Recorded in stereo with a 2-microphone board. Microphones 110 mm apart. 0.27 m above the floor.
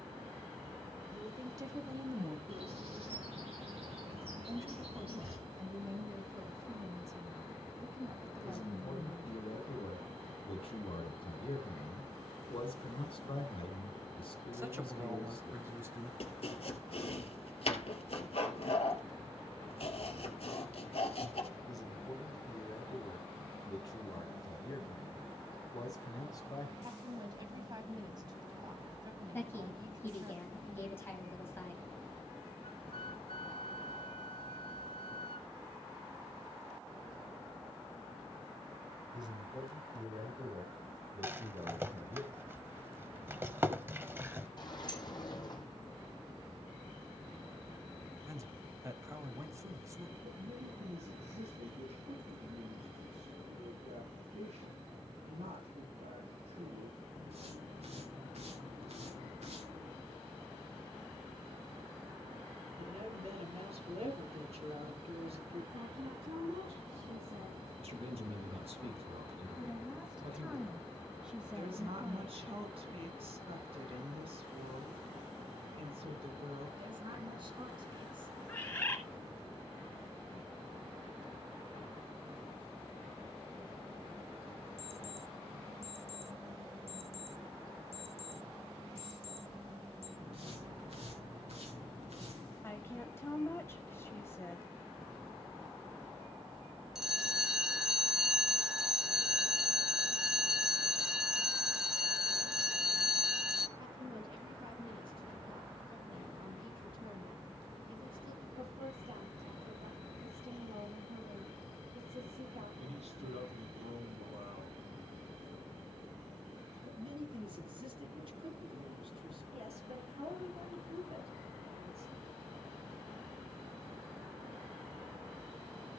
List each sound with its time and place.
1.1 s a woman speaking: 30° right (ahead or behind), 1.3 m
2.5 s a bird: 65° right (ahead or behind), 3.5 m
4.4 s a woman speaking: 30° right (ahead or behind), 2 m
8.4 s a man speaking: 55° left (ahead or behind), 2.5 m
14.5 s a man speaking: 20° right (ahead or behind), 1.3 m
16.2 s chopping: 65° left (ahead or behind), 1.7 m
21.7 s a man speaking: 35° left (ahead or behind), 2 m
26.8 s a woman speaking: 40° right (ahead or behind), 2.0 m
29.3 s a woman speaking: 20° left (ahead or behind), 1.7 m
32.6 s a flute: 65° left (ahead or behind), 1.1 m
39.1 s a man speaking: 45° right (ahead or behind), 4 m
41.2 s a rattle: 20° right (ahead or behind), 0.7 m
44.6 s a sliding door: 40° left (ahead or behind), 1.6 m
48.3 s a man speaking: 30° right (ahead or behind), 1.0 m
50.2 s a man speaking: 85° right, 8.5 m
57.2 s footsteps: 80° right, 9 m
62.8 s a woman speaking: 70° right (ahead or behind), 5.5 m
65.7 s a woman speaking: 65° right (ahead or behind), 3 m
67.8 s a man speaking: 65° right (ahead or behind), 3.5 m
69.6 s a woman speaking: 10° right (ahead or behind), 1.3 m
71.5 s a woman speaking: 60° right (ahead or behind), 3 m
76.8 s a woman speaking: 50° right (ahead or behind), 2.5 m
78.5 s a bird: 15° left (ahead or behind), 4 m
84.8 s an alarm clock: 70° right (ahead or behind), 5.5 m
90.2 s footsteps: 60° right (ahead or behind), 3.5 m; by 92.5 s 80° right, 5 m
92.6 s a woman speaking: 25° left (ahead or behind), 1.0 m
97.0 s a bell: 5° right (ahead or behind), 1.2 m
103.8 s a woman speaking: 55° right (ahead or behind), 3.5 m
108.5 s a woman speaking: 75° right (ahead or behind), 7 m
112.8 s a man speaking: 80° right, 9.5 m
116.8 s a man speaking: 55° right (ahead or behind), 4 m
119.5 s a woman speaking: 65° right (ahead or behind), 4 m